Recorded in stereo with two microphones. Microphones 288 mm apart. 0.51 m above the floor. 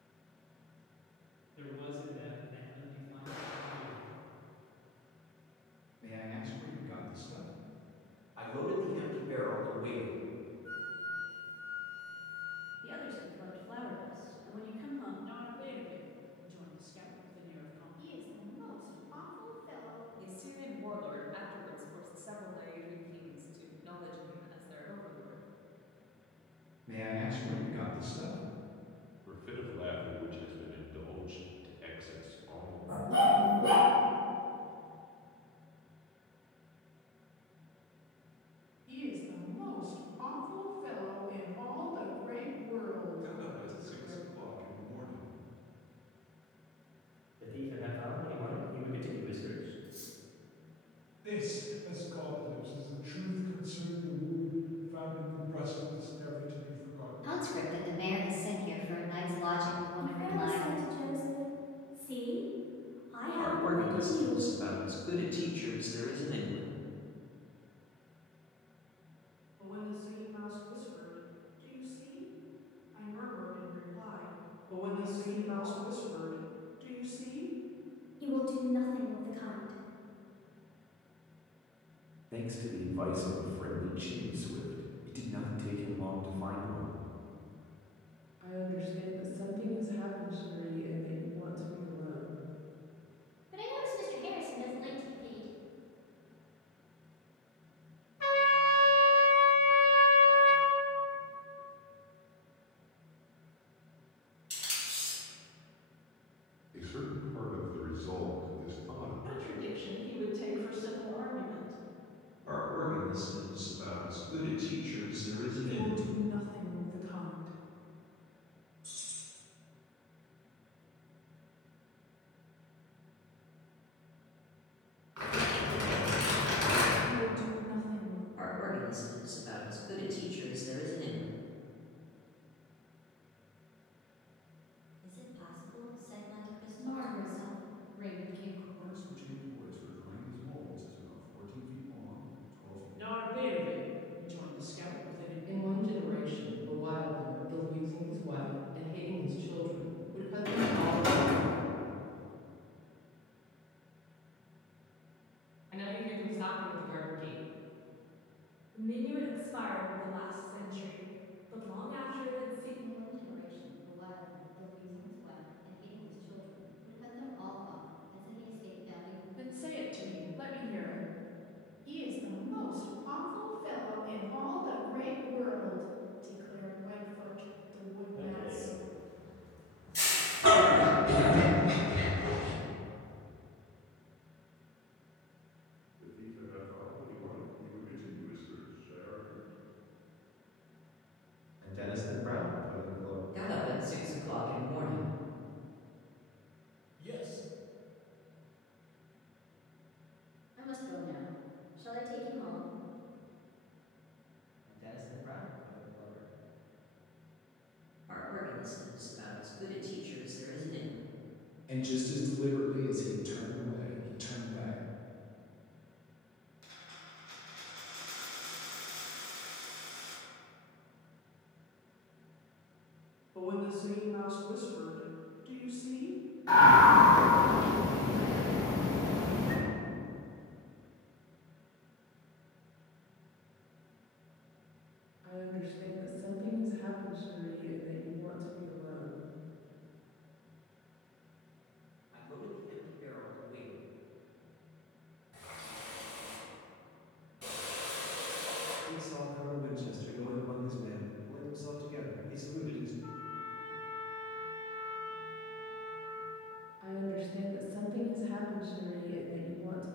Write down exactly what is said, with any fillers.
There wasn't that, that undefined feeling. May I ask where you got the stuff? I loaded the empty barrel and waited. The others have collected flower dust, and when you come home... Now, wait a bit. Join the scout with an air of confidence. He is the most awful fellow. The Assyrian warlord afterwards forced several Nairian kings to acknowledge him as their overlord. May I ask where you got the stuff? For a fit of laughter which has been indulged to excess all He is the most awful fellow in all the great world. Got up at six o'clock in the morning. The thief had not found what he wanted. He would continue his search. This, as God lives, is a truth concerning the wound found in the breastplate, never to be forgotten. Conscript that the mayor has sent here for a night's lodging won't reply. Joseph, see, I have hard-working is about as good a teacher as there is in England. But when the singing mouse whispered, "Do you see?" I murmured in reply. But when the singing mouse whispered, "Do you see?" He will do nothing of the kind. Thanks to the advice of a friendly chimney swift, it did not take him long to find one. I understand that something has happened to Marie and they want to be alone. But I noticed Mister Harrison doesn't like to be paid. A certain part of the result is not a contradiction he would take for simple argument. Our organist is about as good a teacher as there is in England. He will do nothing of the kind. He will do nothing. Our organist is about as good a teacher as there is in England. Is it possible, said Monte Cristo to herself, Raymond King? Parts which came towards were claimed as molds, as about fourteen feet long, twelve feet. Not a bit of it. Joined the scout with it. In one generation, a wild man, ill-using his wife and hating his children, would cut them all down. I know you hear things happening at the garden gate. The minuet expired in the last century, but long after it had seen in one generation, a wild man, ill-using his wife and hating his children, would cut them all off as an estate value. Then say it to me. Let me hear it. He is the most awful fellow in all the great world, declared Whitefoot, the woodmouse. The thief had not found what he wanted. He would continue his search, I argued. And Dennis and Brown put in the globe. Got up at six o'clock in the morning. Yes. I must go now. Shall I take you home? And Dennis and Brown put in the globe. Our organist is about as good a teacher as there is in England. And just as deliberately as he turned away, he turned back. But when the singing mouse whispered, "Do you see?" I understand that something has happened to Marie and that you want to be alone. I loaded the empty barrel and waited. He saw Colonel Winchester going among his men, pulled himself together. He saluted his... I understand that something has happened to Marie and that you want to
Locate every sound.
1.6 s a man speaking: 25° left (ahead or behind), 1.0 m
3.3 s an explosion: 10° left (ahead or behind), 0.9 m
6.0 s a man speaking: 15° left (ahead or behind), 1.0 m
8.4 s a man speaking: 20° right (ahead or behind), 1.2 m
10.7 s a flute: 50° right (ahead or behind), 0.8 m
12.8 s a woman speaking: centre (ahead or behind), 0.7 m
15.2 s a woman speaking: 15° right (ahead or behind), 0.8 m
18.0 s a woman speaking: 5° right (ahead or behind), 1.4 m
20.2 s a woman speaking: 20° right (ahead or behind), 0.6 m
26.9 s a man speaking: 40° right (ahead or behind), 0.8 m
29.3 s a man speaking: 5° right (ahead or behind), 0.7 m
32.9 s a dog barking: 65° right (ahead or behind), 1.7 m
38.9 s a woman speaking: 5° right (ahead or behind), 1.3 m
43.2 s a man speaking: 40° right (ahead or behind), 0.9 m
47.4 s a man speaking: 25° right (ahead or behind), 1.2 m
49.8 s cutlery clinking: 45° right (ahead or behind), 1.5 m
51.2 s a man speaking: 50° right (ahead or behind), 1.9 m
57.2 s a woman speaking: 20° left (ahead or behind), 0.7 m
60.0 s a woman speaking: 15° left (ahead or behind), 1.4 m
63.4 s a man speaking: 5° left (ahead or behind), 0.7 m
69.6 s a woman speaking: 15° right (ahead or behind), 1.7 m
74.7 s a woman speaking: 40° left (ahead or behind), 1.0 m
78.2 s a woman speaking: 15° left (ahead or behind), 1.1 m
82.3 s a man speaking: 5° right (ahead or behind), 0.7 m
88.4 s a woman speaking: 25° right (ahead or behind), 0.8 m
93.5 s a woman speaking: 20° right (ahead or behind), 1.6 m
98.2 s a trumpet: 65° left (ahead or behind), 0.7 m
104.5 s tape being pulled: 55° right (ahead or behind), 1.7 m
106.7 s a man speaking: 5° right (ahead or behind), 0.8 m
109.2 s a woman speaking: 5° left (ahead or behind), 1.4 m
112.5 s a man speaking: 35° right (ahead or behind), 1.4 m
115.6 s a woman speaking: 40° left (ahead or behind), 0.9 m
118.8 s keys jangling: 55° right (ahead or behind), 1.9 m
125.2 s crumpling: 80° right, 1.0 m
127.0 s a woman speaking: 55° right (ahead or behind), 1.4 m
128.4 s a man speaking: 30° left (ahead or behind), 1.1 m
135.0 s a woman speaking: 15° left (ahead or behind), 1.7 m
136.8 s a woman speaking: 35° left (ahead or behind), 1.0 m
138.8 s a man speaking: 30° right (ahead or behind), 1.6 m
143.0 s a woman speaking: 40° right (ahead or behind), 1.0 m
145.4 s a woman speaking: 25° right (ahead or behind), 1.6 m
150.4 s a rattle: 40° right (ahead or behind), 1.0 m
155.7 s a woman speaking: 5° left (ahead or behind), 1.7 m
158.7 s a woman speaking: 10° right (ahead or behind), 1.6 m
162.8 s a woman speaking: 50° right (ahead or behind), 2.0 m
169.4 s a woman speaking: 5° right (ahead or behind), 0.9 m
171.8 s a woman speaking: 45° right (ahead or behind), 1.6 m
178.2 s a rattle: 10° left (ahead or behind), 1.3 m
180.4 s a dog barking: 65° right (ahead or behind), 1.2 m
186.0 s a man speaking: 45° right (ahead or behind), 1.7 m
191.6 s a man speaking: 60° right (ahead or behind), 2.0 m
193.3 s a man speaking: 45° right (ahead or behind), 1.5 m
197.0 s a man speaking: 5° right (ahead or behind), 1.4 m
200.6 s a woman speaking: 45° right (ahead or behind), 1.5 m
204.7 s a man speaking: 50° right (ahead or behind), 1.9 m
208.1 s a man speaking: 30° right (ahead or behind), 0.8 m
211.7 s a man speaking: 25° left (ahead or behind), 1.4 m
216.6 s a dropped coin: 65° right (ahead or behind), 1.5 m
223.3 s a woman speaking: 20° left (ahead or behind), 0.9 m
226.5 s a scream: 10° left (ahead or behind), 0.9 m
235.2 s a woman speaking: 35° right (ahead or behind), 1.2 m
242.1 s a man speaking: 20° left (ahead or behind), 1.0 m
245.3 s a running tap: 50° right (ahead or behind), 1.7 m
248.9 s a man speaking: 15° left (ahead or behind), 0.8 m
253.0 s a trumpet: 60° left (ahead or behind), 0.6 m
256.8 s a woman speaking: 15° right (ahead or behind), 0.7 m